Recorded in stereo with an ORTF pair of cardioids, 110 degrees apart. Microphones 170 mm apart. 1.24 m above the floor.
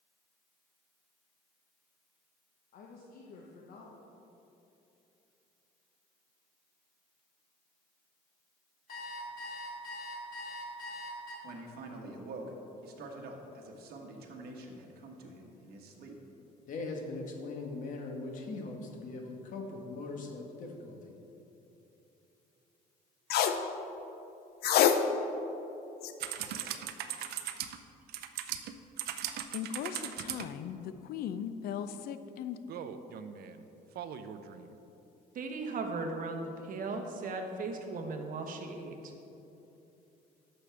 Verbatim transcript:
I was eager for golf. When he finally awoke, he started up as if some determination had come to him in his sleep. Day has been explaining the manner in which he hopes to be able to cope with motor slip difficulty. In course of time, the queen fell sick and... Go, young man, follow your dream. Sadie hovered around the pale, sad-faced woman while she ate.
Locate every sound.
2.7 s a woman speaking: 60° left, 1.2 m
8.9 s an alarm clock: 55° left, 2 m
11.4 s a man speaking: 65° right, 1.3 m
16.7 s a man speaking: 50° left, 1.4 m
23.3 s tape being pulled: 70° left, 0.6 m
26.2 s typing on a keyboard: 65° right, 0.5 m
29.5 s a woman speaking: 60° left, 0.6 m
32.7 s a man speaking: 65° right, 0.6 m
35.4 s a woman speaking: 50° right, 1.1 m